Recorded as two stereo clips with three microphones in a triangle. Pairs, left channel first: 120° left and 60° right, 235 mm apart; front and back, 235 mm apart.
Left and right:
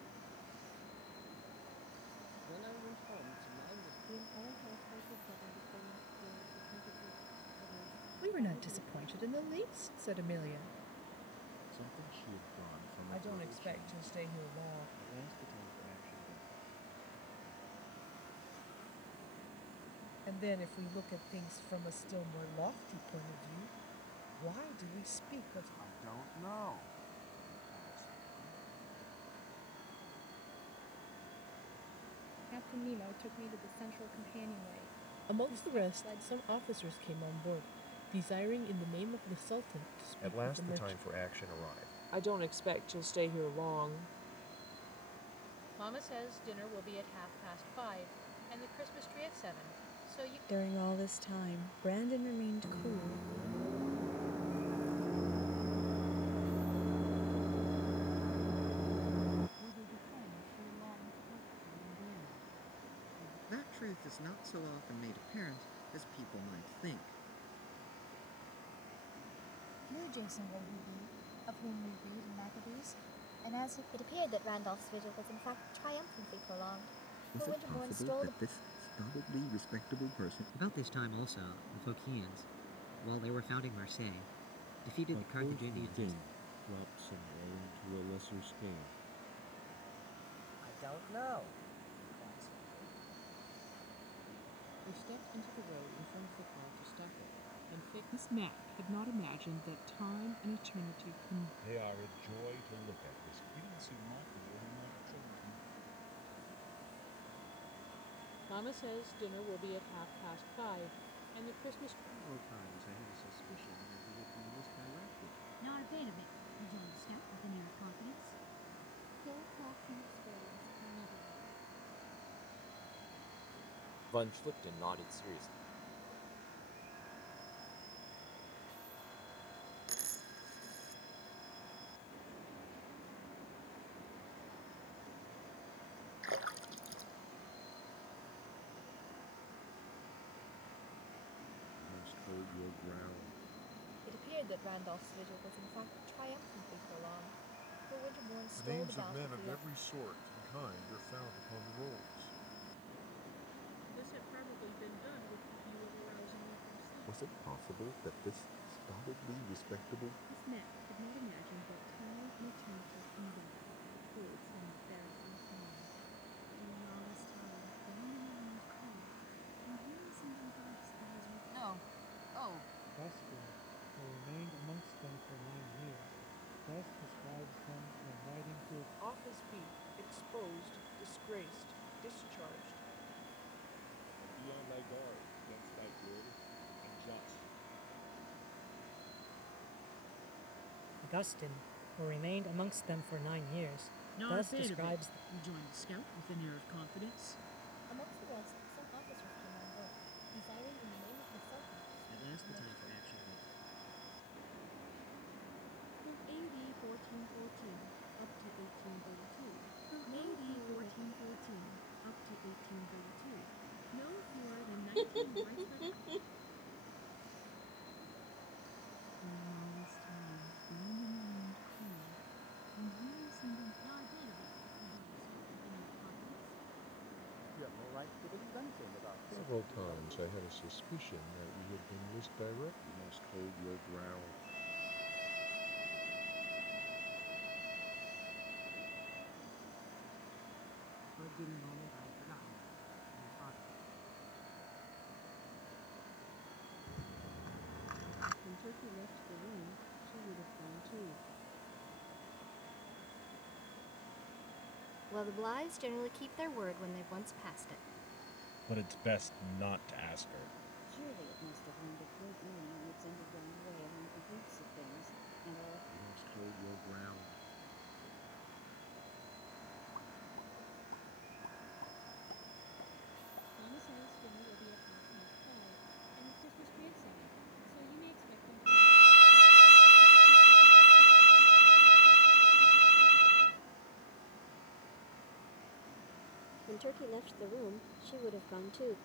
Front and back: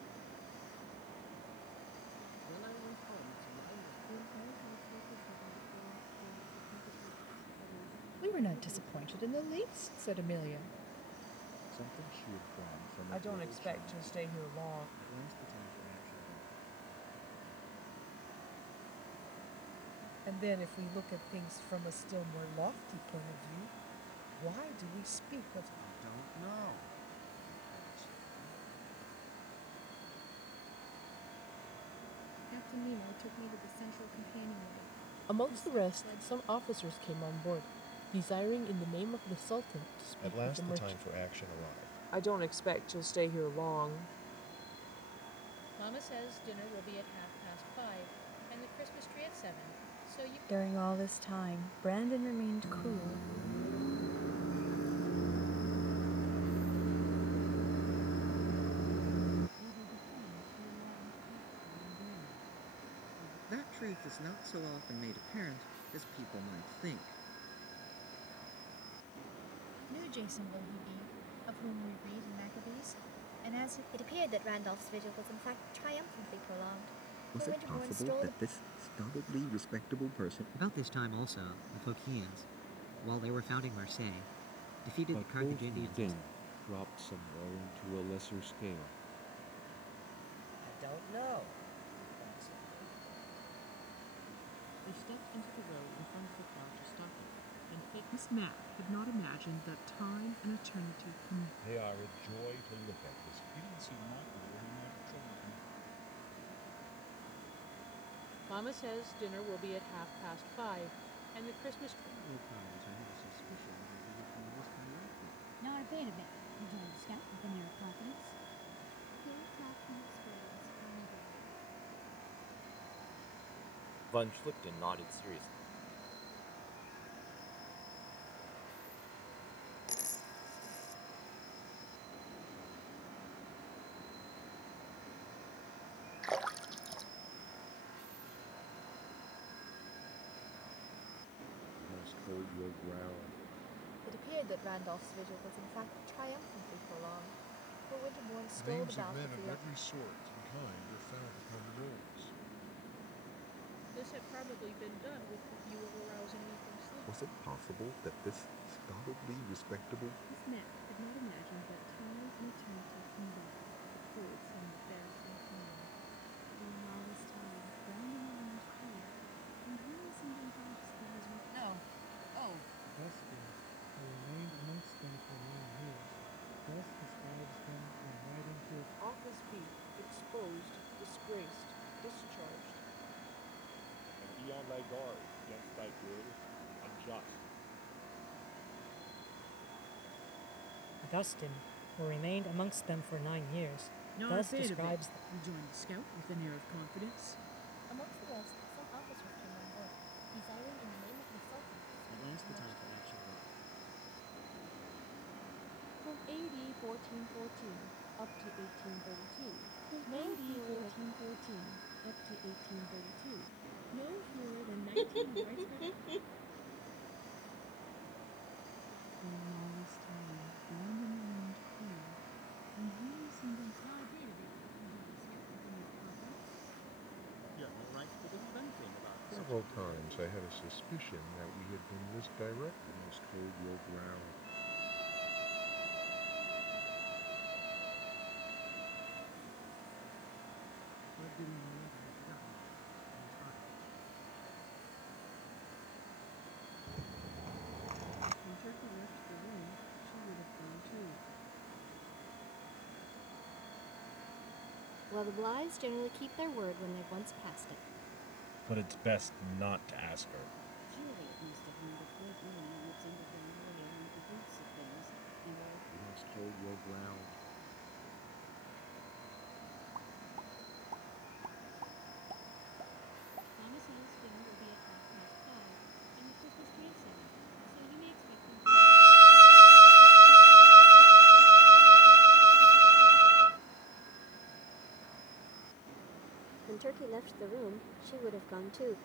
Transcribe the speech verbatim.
When I went home tonight, we were not disappointed in the least, said Amelia. Something she had done from I don't expect to stay here long. When's the time for action? And then if we look at things from a still more lofty point of view, why do we speak of... I don't know. Captain Nemo took me to the central companionway. Amongst the rest, some officers came on board, desiring in the name of the Sultan to speak with the merchant. At last the time for action arrived. I don't expect you'll stay here long. Mama says dinner will be at half past five, and the Christmas tree at seven, so you... During all this time, Brandon remained cool. That truth is not so often made apparent as people might think. Knew Jason Voorhees, of whom we read in Maccabees, and as it appeared that Randolph's vigil was in fact triumphantly prolonged. Was it possible that this stolidly respectable person... About this time also, the Phocians, while they were founding Marseille, defeated but the Carthaginians. Then dropped somewhere into a lesser scale. I don't know. They stepped into the road in front of the car to stop it. And Miss Mac had not imagined that time and eternity can... They are a joy to look at. This. He didn't seem like it, or he might have troubled me. Mama says dinner will be at half past five, and the Christmas tree... Several times I had a suspicion that they would call this guy like it. Not a bit of it, rejoined Scout with an air of confidence. Von Schlichten nodded seriously. Your ground. It appeared that Randolph's vigil was in fact triumphantly prolonged, for Winterbourne strolled about. Names of men of every sort and kind are found upon the rolls. This had probably been done with the view of arousing me from sleep. Was it possible that this stolidly respectable... Miss Mac had not imagined that time and eternity combined would hold some embarrassing thing. During all this time, Brandon remained cool, and really something thought that was... No. Oh. Vesper, who remained amongst them for nine years, thus describes them in writing to office beat, exposed, disgraced, discharged. Be on thy guard against thy good and just. Augustine, who remained amongst them for nine years, Not thus describes them. Rejoined the Scout with an air of confidence. Amongst the rest, some officers came on board, desiring in the name of the Sultan. At last the time for action arrived. From A D fourteen fourteen up to eighteen thirty-two. From A D fourteen fourteen up to eighteen thirty-two. No fewer than nineteen rights. During all this time, Brandon remained cool, and really something not a bit of it. You have no right to believe anything about this. Several times I had a suspicion that we had been misdirected. You must hold your ground. But didn't know what I had done. When Turkey left the room, she would have gone too. Well, the Blythes generally keep their word when they've once passed it. But it's best not to ask her. Surely it must have learned a good many on its underground way among the roots of things, and all... You must hold your ground. Mama says dinner will be at half past five, and the Christmas tree at seven, so you may expect them to... When Turkey left the room, she would have gone too.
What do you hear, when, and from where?
2.5 s a man speaking: 15° right
4.1 s a woman speaking: 35° left
8.2 s a woman speaking: 45° right
11.7 s a man speaking: 50° right
13.1 s a woman speaking: 85° right
15.0 s a man speaking: 145° right
20.3 s a woman speaking: 150° left
25.8 s a man speaking: 160° right
32.5 s a woman speaking: 25° left
35.3 s a woman speaking: 60° right
40.2 s a man speaking: 40° left
42.1 s a woman speaking: 45° right
45.8 s a woman speaking: 25° left
50.5 s a woman speaking: 80° left
52.6 s a microwave: 20° left
59.6 s a woman speaking: 140° right
63.5 s a man speaking: 145° left
69.9 s a woman speaking: 165° right
73.9 s a woman speaking: 175° right
77.3 s a man speaking: 95° left
80.5 s a man speaking: 150° left
85.1 s a man speaking: 90° right
90.6 s a man speaking: 135° right
94.8 s a woman speaking: 15° right
98.1 s a woman speaking: 5° left
101.6 s a man speaking: 30° right
103.5 s a man speaking: 30° right
108.5 s a woman speaking: 95° left
112.1 s a man speaking: 150° right
115.6 s a woman speaking: 135° left
119.2 s a woman speaking: 10° left
124.1 s a man speaking: 70° left
129.9 s a dropped coin: 55° right
136.2 s a splash: 90° right
141.8 s a man speaking: 110° left
144.1 s a woman speaking: 115° right
148.6 s a man speaking: 20° left
153.9 s a woman speaking: 90° left
157.1 s a man speaking: 100° left
160.3 s a woman speaking: 30° right
166.6 s a woman speaking: 70° right
171.5 s a woman speaking: 130° right
172.8 s a man speaking: 145° right
179.0 s a woman speaking: 150° right
184.2 s a man speaking: 85° left
191.0 s a man speaking: 35° right
194.2 s a woman speaking: 140° left
197.9 s a woman speaking: 65° left
202.1 s a man speaking: 65° left
206.1 s a woman speaking: 90° left
209.9 s a woman speaking: 125° left
214.9 s laughter: 20° right
219.2 s a woman speaking: 125° left
223.8 s a woman speaking: 40° right
227.6 s a man speaking: 20° left
229.3 s a man speaking: 80° left
232.8 s a man speaking: 155° right
234.4 s a violin: 115° right
241.2 s a man speaking: 25° left
246.9 s a rattle: 120° left
248.4 s a woman speaking: 15° left
255.1 s a woman speaking: 150° right
258.7 s a man speaking: 150° left
260.9 s a woman speaking: straight behind
265.9 s a man speaking: 65° right
269.9 s a pop: 125° left
273.6 s a woman speaking: 165° left
278.7 s a violin: 100° right
286.7 s a woman speaking: 130° left